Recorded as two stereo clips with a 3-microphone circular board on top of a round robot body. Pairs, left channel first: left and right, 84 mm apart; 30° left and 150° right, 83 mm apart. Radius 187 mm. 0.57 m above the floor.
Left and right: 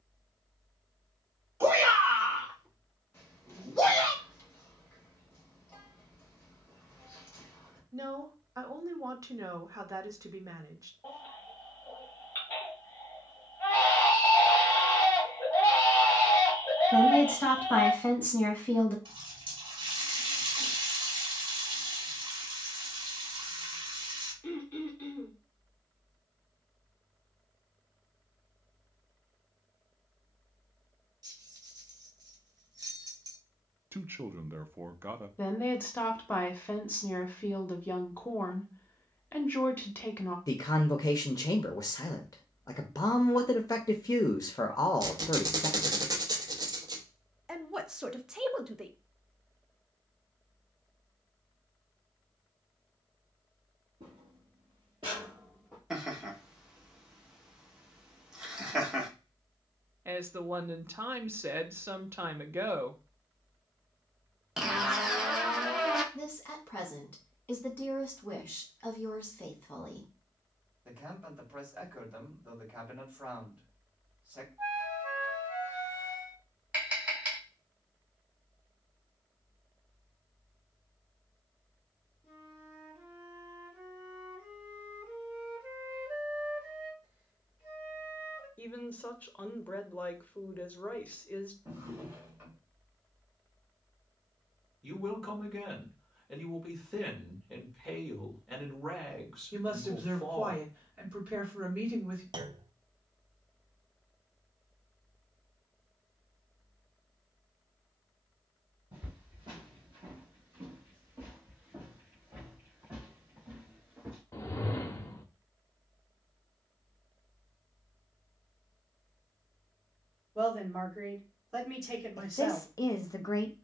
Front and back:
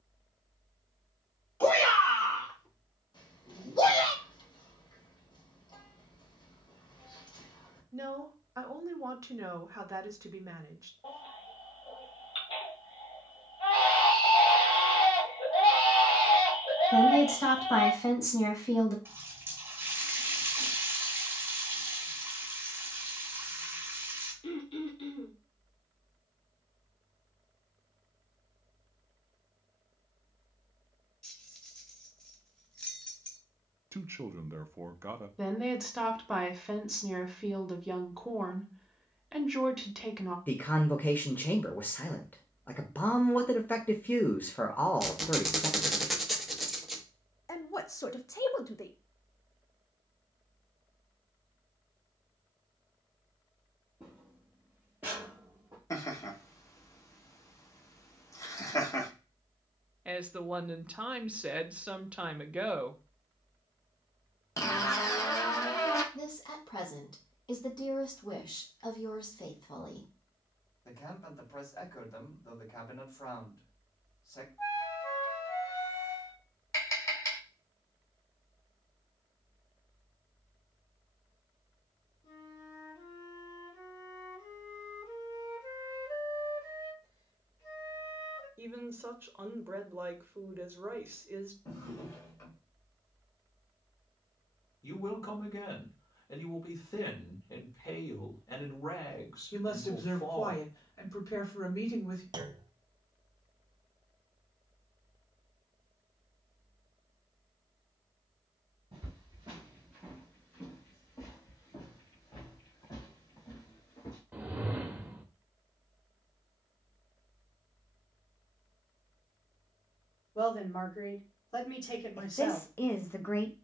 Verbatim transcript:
No, I only want to know how that is to be managed. Leonard stopped by a fence near a field. Two children, therefore, got up. Then they had stopped by a fence near a field of young corn, and George had taken off. The convocation chamber was silent, like a bomb with a defective fuse for all thirty seconds. And what sort of table do they... As the London Times said some time ago. This, at present, is the dearest wish of yours faithfully. The camp and the press echoed them, though the cabinet frowned. Sec- Even such unbread-like food as rice is... You will come again, and you will be thin and pale and in rags. You must observe fall. quiet and prepare for a meeting with... Well then, Margaret, let me take it myself. This is the great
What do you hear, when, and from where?
1.6 s a shout: 35° right, 1.7 m; by 4.1 s 15° left, 2.5 m
3.1 s whispering: 30° left, 1.7 m
7.9 s a woman speaking: 115° right, 0.9 m
11.0 s a baby crying: 20° left, 1.4 m
16.9 s a woman speaking: 35° left, 1.4 m
19.1 s a running tap: 85° right, 1.1 m
24.4 s throat clearing: 25° left, 0.6 m
31.2 s keys jangling: 55° right, 0.9 m
33.9 s a man speaking: 125° right, 0.6 m
35.4 s a woman speaking: 130° left, 0.9 m
40.5 s a man speaking: 85° left, 0.7 m
45.0 s a squeak: 60° right, 0.8 m
47.5 s a woman speaking: 10° right, 0.8 m
54.0 s footsteps: 65° right, 0.9 m; by 55.8 s straight behind, 0.6 m
55.9 s laughter: 10° right, 1.5 m
60.0 s a woman speaking: 90° right, 0.7 m
64.6 s a zipper: 10° right, 1.1 m
66.1 s a woman speaking: 25° left, 1.7 m
70.8 s a man speaking: 15° right, 2 m
74.6 s a flute: 25° right, 1.3 m
76.7 s tapping: 20° right, 1.8 m
82.2 s a flute: 20° right, 2 m
88.6 s a woman speaking: 155° left, 0.9 m
91.7 s a drawer: 25° right, 1.5 m
94.8 s a man speaking: straight ahead, 1.7 m
99.5 s a woman speaking: 15° right, 2.5 m
102.3 s a clunk: 115° right, 0.5 m
108.9 s footsteps: 155° right, 0.7 m; by 114.2 s 15° right, 2.5 m
114.3 s a whoosh: 140° left, 0.7 m
120.3 s a man speaking: 5° right, 2 m
122.2 s a woman speaking: 75° left, 0.8 m